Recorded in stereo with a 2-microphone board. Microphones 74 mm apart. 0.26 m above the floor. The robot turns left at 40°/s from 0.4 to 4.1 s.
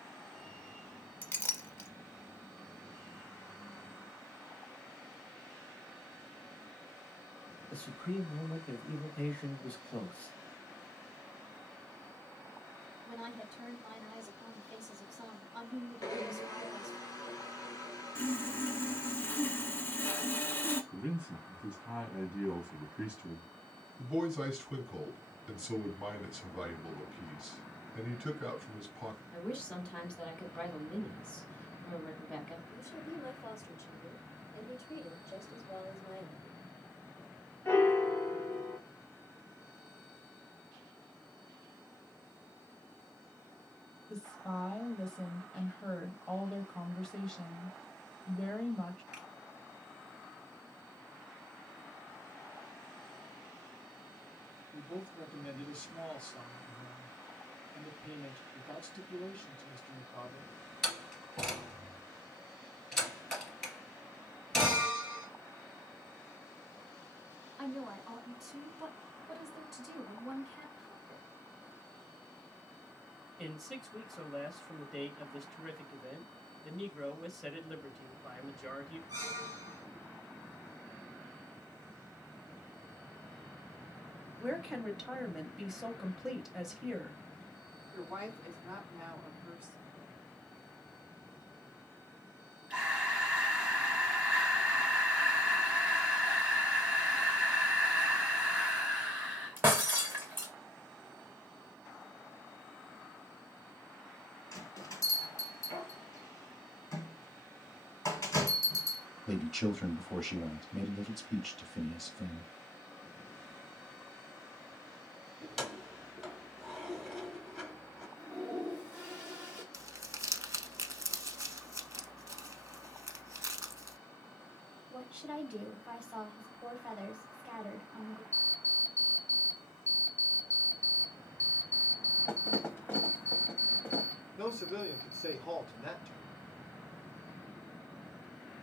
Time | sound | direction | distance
1.2 | a clink | 25° left (ahead or behind) | 0.6 m
7.7 | a man speaking | 20° left (ahead or behind) | 1.0 m
13.1 | a woman speaking | 10° right (ahead or behind) | 2.5 m
16.0 | a blender | 60° left (ahead or behind) | 1.2 m
18.1 | sawing | 30° left (ahead or behind) | 0.6 m
20.9 | a man speaking | 15° right (ahead or behind) | 1.6 m
24.0 | a man speaking | 15° right (ahead or behind) | 1.5 m
29.3 | a woman speaking | 10° left (ahead or behind) | 1.1 m
32.7 | a woman speaking | 40° left (ahead or behind) | 1.7 m
37.6 | a piano | 30° left (ahead or behind) | 1.0 m
44.1 | a woman speaking | 10° left (ahead or behind) | 0.9 m
49.1 | a finger snap | 10° right (ahead or behind) | 2 m
54.7 | a man speaking | 15° left (ahead or behind) | 1.4 m
60.8 | a door slam | 5° left (ahead or behind) | 2.5 m
64.5 | a squeak | 25° right (ahead or behind) | 1.6 m
67.6 | a woman speaking | centre (ahead or behind) | 2.5 m
73.4 | a man speaking | centre (ahead or behind) | 0.9 m
79.1 | a squeak | 40° right (ahead or behind) | 1.7 m
84.4 | a woman speaking | 5° right (ahead or behind) | 1.0 m
87.9 | a woman speaking | 20° right (ahead or behind) | 2 m
92.7 | breathing | 15° right (ahead or behind) | 2.5 m
99.6 | breaking glass | 30° right (ahead or behind) | 2 m
104.5 | a bell | 50° left (ahead or behind) | 1.9 m
109.3 | a man speaking | centre (ahead or behind) | 0.9 m
115.4 | keys jangling | centre (ahead or behind) | 1.1 m
118.2 | a toilet flushing | 20° right (ahead or behind) | 2 m
119.7 | crumpling | 45° right (ahead or behind) | 0.5 m
124.9 | a woman speaking | 20° right (ahead or behind) | 1.2 m
128.3 | an alarm clock | 30° left (ahead or behind) | 0.7 m
134.4 | a man speaking | 5° left (ahead or behind) | 2.5 m